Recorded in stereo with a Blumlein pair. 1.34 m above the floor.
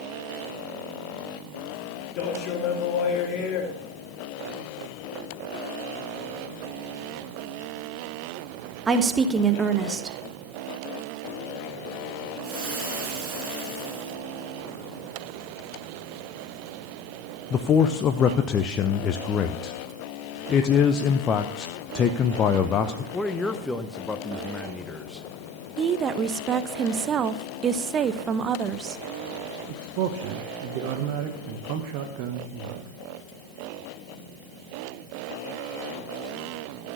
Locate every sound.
2.1 s a man speaking: 35° left, 3 m
8.9 s a woman speaking: 15° right, 1.2 m
12.4 s frying: 35° right, 4 m
17.5 s a man speaking: 30° left, 0.7 m
23.1 s a man speaking: 10° left, 0.9 m
25.8 s a woman speaking: 25° right, 0.7 m
29.7 s a man speaking: 45° right, 1.3 m